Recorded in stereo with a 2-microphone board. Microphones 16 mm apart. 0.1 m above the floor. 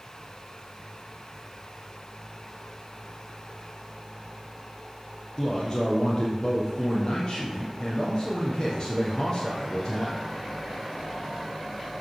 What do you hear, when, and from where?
5.4 s a man speaking: 35° left (ahead or behind), 3 m